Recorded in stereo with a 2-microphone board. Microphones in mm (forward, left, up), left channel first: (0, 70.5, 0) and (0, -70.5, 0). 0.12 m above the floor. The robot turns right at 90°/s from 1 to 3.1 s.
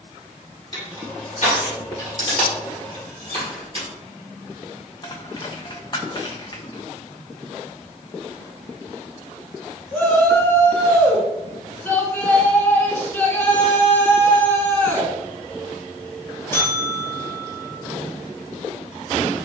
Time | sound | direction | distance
0.7 | crushing | 30° left (ahead or behind) | 2 m
5.0 | a dropped coin | 30° left (ahead or behind) | 0.7 m
9.9 | a shout | 15° left (ahead or behind) | 1.1 m
16.5 | a buzzer | 15° left (ahead or behind) | 1.1 m